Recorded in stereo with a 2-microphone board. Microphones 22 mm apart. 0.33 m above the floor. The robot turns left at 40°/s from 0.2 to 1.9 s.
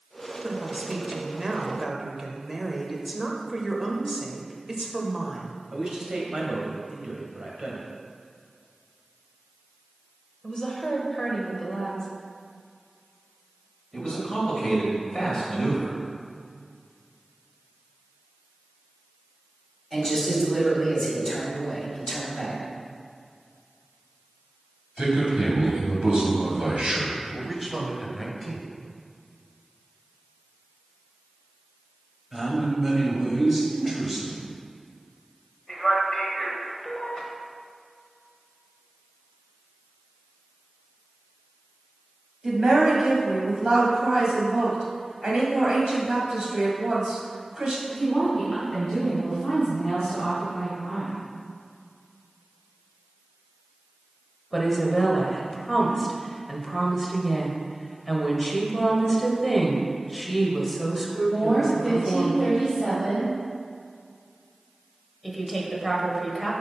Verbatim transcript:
But if I speak to you now about your getting married, it's not for your own sake, it's for mine. I wish to take my note in doing what I've done. It was a hard parting with the lads. It was a complicated, fast maneuver. And just as deliberately as he turned away, he turned back. Take a pin in the bosom of thy shirt. Which one at nineteen? And in many ways interesting. Did Mary give way with loud cries and vote, and in more ancient baptistry at once, Christian... He won't be up and doing, we'll find something else to occupy your mind. But Isabella had promised, and promised again, and when she promised a thing, she was so scrupulous. fifteen thirty-seven. If you take the proper precautions.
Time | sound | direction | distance
0.4 | a woman speaking | 15° right (ahead or behind) | 0.9 m
5.7 | a man speaking | 40° right (ahead or behind) | 1.6 m
10.4 | a woman speaking | 30° left (ahead or behind) | 1.2 m
13.9 | a man speaking | 30° left (ahead or behind) | 1.9 m
19.9 | a man speaking | 20° left (ahead or behind) | 2 m
25.0 | a man speaking | 55° right (ahead or behind) | 1.9 m
27.2 | a man speaking | 5° right (ahead or behind) | 1.2 m
32.3 | a man speaking | 10° right (ahead or behind) | 1.4 m
35.7 | a man speaking | 30° left (ahead or behind) | 1.5 m
42.4 | a woman speaking | 45° right (ahead or behind) | 1.7 m
47.9 | a woman speaking | 45° left (ahead or behind) | 2.5 m
54.5 | a woman speaking | 10° left (ahead or behind) | 1.2 m
61.3 | a woman speaking | 25° right (ahead or behind) | 1.6 m
65.2 | a woman speaking | centre (ahead or behind) | 1.3 m